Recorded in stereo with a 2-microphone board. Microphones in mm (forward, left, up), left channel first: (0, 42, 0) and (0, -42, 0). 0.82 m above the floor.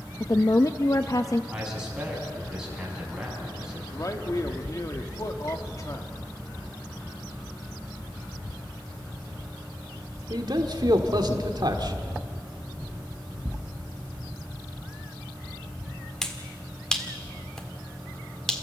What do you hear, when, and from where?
0.2 s a woman speaking: 40° left (ahead or behind), 0.6 m
1.5 s a man speaking: 5° right (ahead or behind), 5.5 m
3.9 s a man speaking: 40° left (ahead or behind), 1.5 m
10.3 s a man speaking: 55° right (ahead or behind), 1.6 m
16.2 s a finger snap: 5° left (ahead or behind), 1.9 m